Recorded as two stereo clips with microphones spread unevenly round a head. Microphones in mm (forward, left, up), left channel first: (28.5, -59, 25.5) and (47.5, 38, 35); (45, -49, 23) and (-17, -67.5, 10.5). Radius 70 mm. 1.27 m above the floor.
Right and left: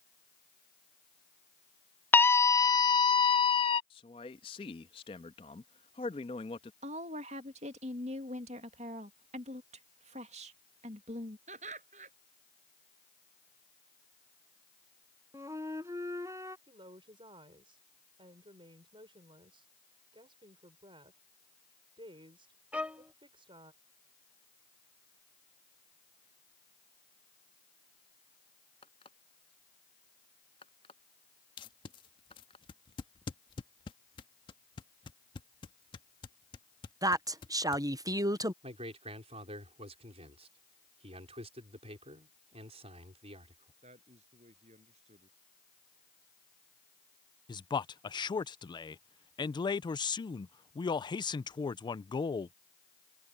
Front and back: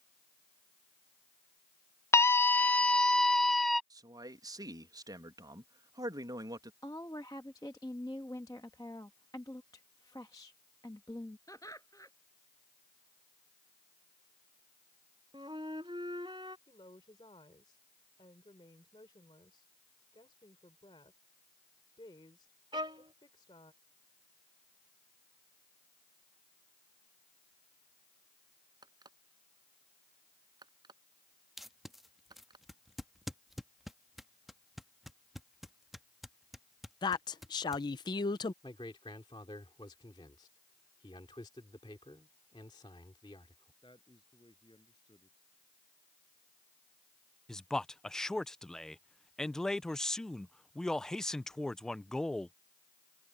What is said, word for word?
So I see, stammered Tom, hardly knowing what to... All were habited in new winter apparel, and looked fresh and bloom. He lowered his eyes, and remained motionless, gasping for breath, dazed, with fixed eyes. That shall ye feel to... My great-grandfather was convinced. He untwisted the paper and signed the article. That is the way he understood it. Is but a short delay, and late or soon we all hasten towards one goal.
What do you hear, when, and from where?
2.1 s a scream: 30° right; by 3.8 s 75° right
3.9 s a man speaking: 145° right
6.8 s a woman speaking: 75° left
11.5 s laughter: 85° left
15.3 s a flute: 150° left
16.7 s a woman speaking: 45° left
22.7 s a violin: 155° left
28.8 s an alarm clock: 155° right
31.6 s tape being pulled: 70° right
37.0 s a woman speaking: 25° left
38.6 s a man speaking: 55° left
43.8 s a man speaking: 70° left
47.5 s a man speaking: 70° right